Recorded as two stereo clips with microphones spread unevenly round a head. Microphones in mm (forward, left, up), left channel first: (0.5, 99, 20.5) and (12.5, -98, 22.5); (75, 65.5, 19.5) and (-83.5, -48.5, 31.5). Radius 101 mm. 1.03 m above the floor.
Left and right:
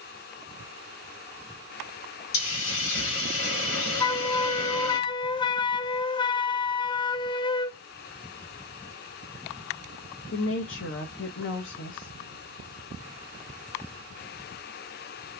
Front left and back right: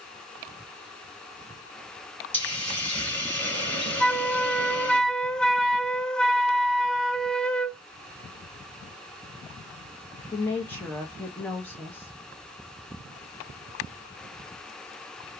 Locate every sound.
2.3 s a hiss: 120° left, 2.5 m
4.0 s a flute: 105° left, 0.5 m
10.3 s a woman speaking: 115° left, 1.1 m